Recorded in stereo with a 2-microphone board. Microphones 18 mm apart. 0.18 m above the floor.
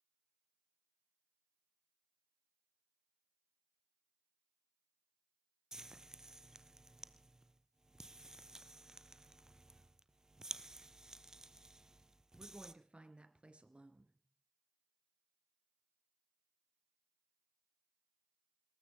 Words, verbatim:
We're going to find that place alone.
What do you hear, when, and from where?
5.7 s frying: 25° right (ahead or behind), 1.3 m
12.3 s a woman speaking: 65° right (ahead or behind), 3.5 m